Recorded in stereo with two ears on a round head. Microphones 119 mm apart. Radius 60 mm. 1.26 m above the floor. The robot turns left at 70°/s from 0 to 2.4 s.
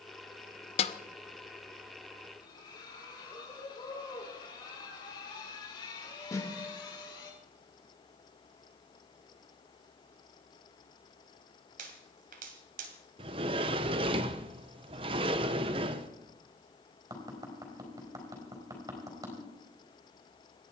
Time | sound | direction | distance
0.8 | a snare drum | 50° left (ahead or behind) | 0.8 m
2.4 | a splash | 35° left (ahead or behind) | 5.5 m
6.3 | a snare drum | 25° left (ahead or behind) | 3 m
11.8 | a pop | 65° right (ahead or behind) | 2 m
13.2 | a sliding door | 40° right (ahead or behind) | 0.8 m
17.1 | tapping | 25° right (ahead or behind) | 4 m